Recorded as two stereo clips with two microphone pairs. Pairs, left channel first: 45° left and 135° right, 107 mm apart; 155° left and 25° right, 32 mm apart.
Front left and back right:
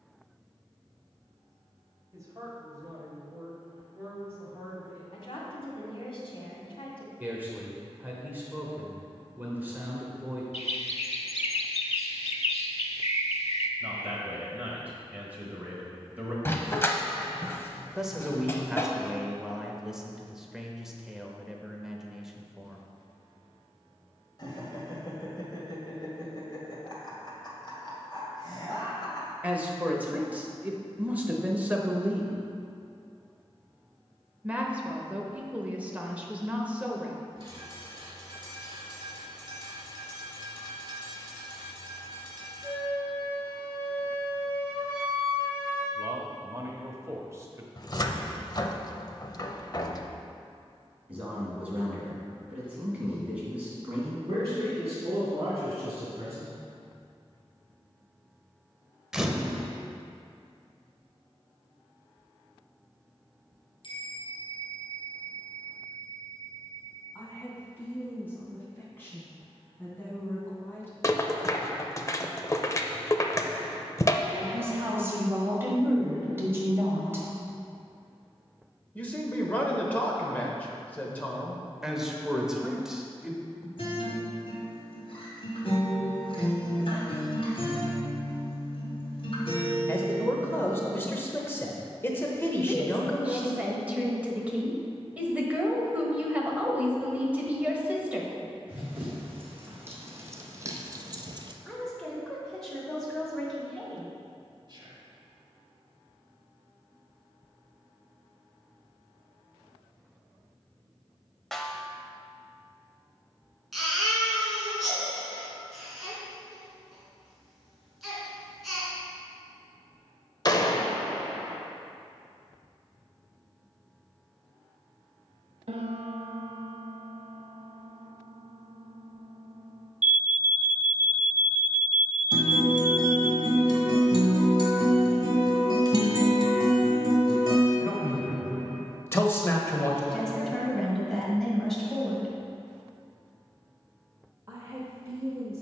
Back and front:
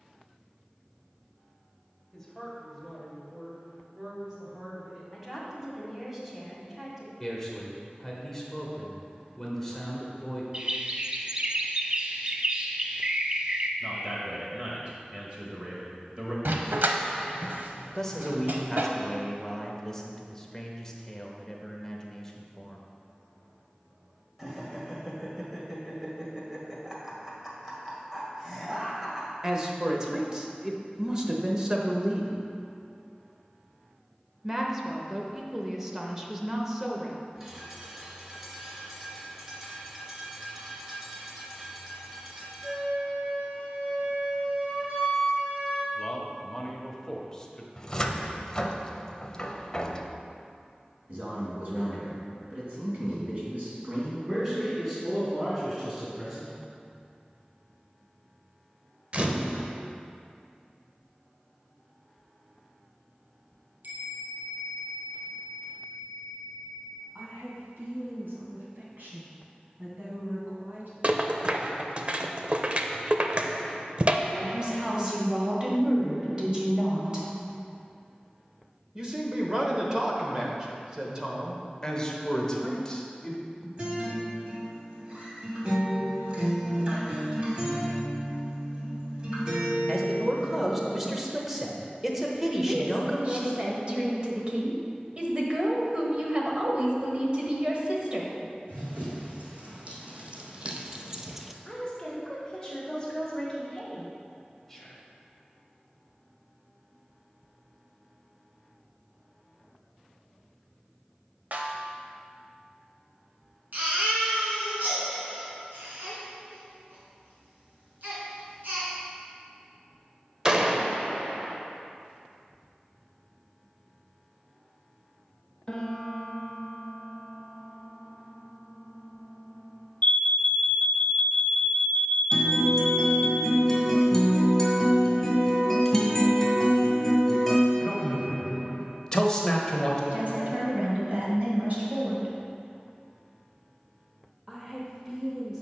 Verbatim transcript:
His heart was not in the word. Where was the heart of it? I dropped into the nearest chair and tried to. Scarcely had he spoken when the sound of voice. Not that way at night, answered the raven. The ra- Thus has a week passed away while I have listened to the strangest tale that ever imagination formed. As for its height, it must have been several leagues. Maxwell, though equally astonished, was not so rapid. Love, money, or force could... His arm was round her, but it seemed to me that she was screaming. Bridge Street is full of lodgers just at present. I had feelings of affection, and they were required. This house you robbed and murdered, did you not? You seem to be running the talking match, said Tom. As for its height, it... As the door closed, Mister Slick said, "It's a pity she don't go..." She said, turning to the king, "is the girl whom you have always believed to be your sister. I must get a good picture of those girls raking hay." Sure. Tell Snap to watch. Desert turned around at that and then rushed forward. I had feelings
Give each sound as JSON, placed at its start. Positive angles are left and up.
{"t": 2.1, "sound": "a woman speaking", "azimuth_deg": -145, "distance_m": 1.7}
{"t": 5.1, "sound": "a woman speaking", "azimuth_deg": 60, "distance_m": 1.9}
{"t": 7.2, "sound": "a man speaking", "azimuth_deg": -160, "distance_m": 1.4}
{"t": 10.5, "sound": "a bird", "azimuth_deg": 35, "distance_m": 0.6}
{"t": 13.8, "sound": "a man speaking", "azimuth_deg": -70, "distance_m": 1.1}
{"t": 16.4, "sound": "a dog barking", "azimuth_deg": -20, "distance_m": 0.6}
{"t": 17.9, "sound": "a man speaking", "azimuth_deg": 145, "distance_m": 0.8}
{"t": 24.4, "sound": "laughter", "azimuth_deg": 55, "distance_m": 1.8}
{"t": 29.4, "sound": "a man speaking", "azimuth_deg": -75, "distance_m": 0.9}
{"t": 34.4, "sound": "a woman speaking", "azimuth_deg": -85, "distance_m": 0.8}
{"t": 37.4, "sound": "a bird", "azimuth_deg": -90, "distance_m": 1.9}
{"t": 42.6, "sound": "a flute", "azimuth_deg": -65, "distance_m": 2.5}
{"t": 46.0, "sound": "a man speaking", "azimuth_deg": -160, "distance_m": 0.9}
{"t": 47.8, "sound": "a cupboard door", "azimuth_deg": 90, "distance_m": 0.6}
{"t": 51.1, "sound": "a man speaking", "azimuth_deg": -60, "distance_m": 3.0}
{"t": 54.3, "sound": "a man speaking", "azimuth_deg": -80, "distance_m": 2.5}
{"t": 59.1, "sound": "a camera shutter", "azimuth_deg": -55, "distance_m": 0.7}
{"t": 63.8, "sound": "a bell", "azimuth_deg": 10, "distance_m": 1.9}
{"t": 67.2, "sound": "a woman speaking", "azimuth_deg": -25, "distance_m": 2.5}
{"t": 71.0, "sound": "a rattle", "azimuth_deg": 10, "distance_m": 0.5}
{"t": 74.3, "sound": "a woman speaking", "azimuth_deg": -75, "distance_m": 1.7}
{"t": 79.0, "sound": "a man speaking", "azimuth_deg": 0, "distance_m": 1.0}
{"t": 81.8, "sound": "a man speaking", "azimuth_deg": 145, "distance_m": 0.9}
{"t": 83.8, "sound": "a guitar", "azimuth_deg": 30, "distance_m": 2.5}
{"t": 89.9, "sound": "a man speaking", "azimuth_deg": 50, "distance_m": 0.9}
{"t": 92.5, "sound": "a woman speaking", "azimuth_deg": -65, "distance_m": 1.2}
{"t": 98.7, "sound": "running footsteps", "azimuth_deg": -60, "distance_m": 1.8}
{"t": 101.7, "sound": "a woman speaking", "azimuth_deg": 125, "distance_m": 1.5}
{"t": 104.7, "sound": "whispering", "azimuth_deg": -120, "distance_m": 1.5}
{"t": 111.5, "sound": "a snare drum", "azimuth_deg": -40, "distance_m": 0.6}
{"t": 113.7, "sound": "a baby crying", "azimuth_deg": -45, "distance_m": 2.5}
{"t": 120.5, "sound": "a gunshot", "azimuth_deg": 35, "distance_m": 0.7}
{"t": 125.7, "sound": "a piano", "azimuth_deg": -140, "distance_m": 0.5}
{"t": 130.0, "sound": "an alarm", "azimuth_deg": 150, "distance_m": 0.7}
{"t": 132.3, "sound": "a guitar", "azimuth_deg": -125, "distance_m": 1.6}
{"t": 137.8, "sound": "a man speaking", "azimuth_deg": 100, "distance_m": 1.2}
{"t": 140.1, "sound": "a woman speaking", "azimuth_deg": -40, "distance_m": 2.0}
{"t": 144.5, "sound": "a woman speaking", "azimuth_deg": -100, "distance_m": 1.0}